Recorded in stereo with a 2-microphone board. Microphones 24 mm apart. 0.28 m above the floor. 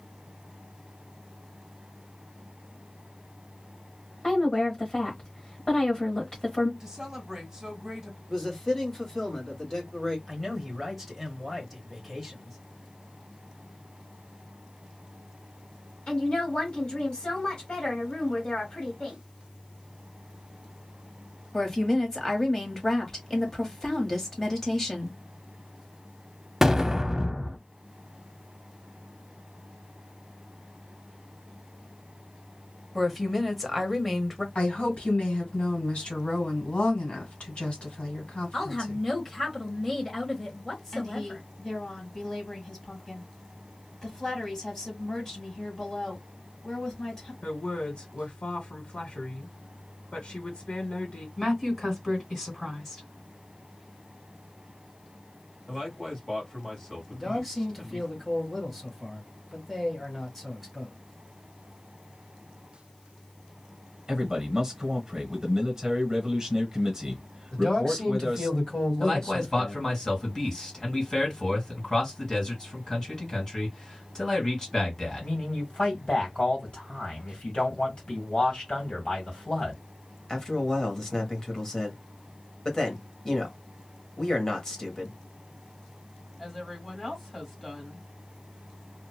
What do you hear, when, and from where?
4.2 s a woman speaking: 25° left (ahead or behind), 1.1 m
6.8 s a woman speaking: 20° right (ahead or behind), 1.8 m
8.3 s a man speaking: 15° left (ahead or behind), 1.7 m
10.3 s a man speaking: centre (ahead or behind), 1.0 m
16.1 s a woman speaking: 40° left (ahead or behind), 1.7 m
21.5 s a woman speaking: 15° left (ahead or behind), 1.4 m
26.6 s an explosion: 15° right (ahead or behind), 0.6 m
33.0 s a woman speaking: centre (ahead or behind), 0.9 m
34.5 s a woman speaking: 55° left (ahead or behind), 1.7 m
38.5 s a woman speaking: 10° left (ahead or behind), 1.0 m
40.9 s a woman speaking: 20° left (ahead or behind), 2 m
47.4 s a woman speaking: 45° left (ahead or behind), 1.3 m
51.4 s a woman speaking: 15° left (ahead or behind), 1.9 m
55.7 s a man speaking: 20° left (ahead or behind), 1.5 m
57.1 s a man speaking: 5° left (ahead or behind), 1.8 m
64.1 s a man speaking: 25° right (ahead or behind), 1.2 m
67.5 s a man speaking: 30° left (ahead or behind), 1.5 m
69.0 s a man speaking: 20° left (ahead or behind), 2 m
75.2 s a man speaking: 40° left (ahead or behind), 2 m
80.3 s a man speaking: 25° left (ahead or behind), 1.1 m
86.4 s a woman speaking: 10° left (ahead or behind), 1.8 m